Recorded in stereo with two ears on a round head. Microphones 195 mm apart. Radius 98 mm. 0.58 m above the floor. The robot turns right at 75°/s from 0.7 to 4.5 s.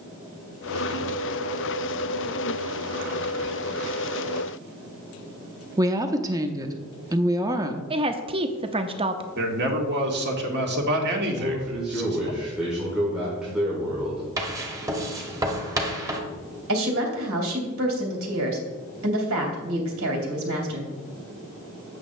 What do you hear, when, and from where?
5.8 s a woman speaking: 15° right (ahead or behind), 0.6 m
7.9 s a woman speaking: 25° right (ahead or behind), 0.6 m
9.4 s a man speaking: 50° right (ahead or behind), 1.6 m
11.3 s a man speaking: 5° right (ahead or behind), 2 m
14.4 s writing: 15° right (ahead or behind), 1.3 m
16.7 s a woman speaking: 65° right (ahead or behind), 2.5 m